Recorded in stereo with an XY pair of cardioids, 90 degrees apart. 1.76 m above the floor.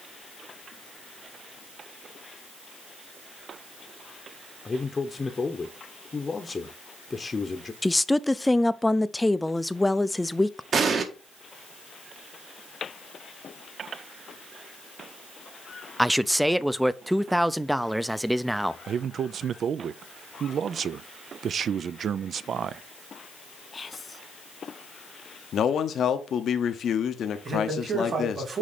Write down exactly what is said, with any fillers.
I even told Smith Oldwick, who loves her, that she was a... She stood the thing up on the table as well as his weak... I should say it was worth two thousand dollars as it is now. I even told Smith Oldwick, who loves her, that she was a German spy. Yes. No one's help will be refused in a crisis like this.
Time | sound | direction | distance
4.7 | a man speaking | 30° left | 0.9 m
7.8 | a woman speaking | 10° left | 0.5 m
10.7 | an explosion | 55° right | 1.8 m
16.0 | a man speaking | 5° right | 0.5 m
18.9 | a man speaking | 60° right | 0.5 m
23.7 | whispering | 30° left | 0.7 m
25.5 | a man speaking | 65° left | 0.8 m
27.4 | a man speaking | 50° right | 3 m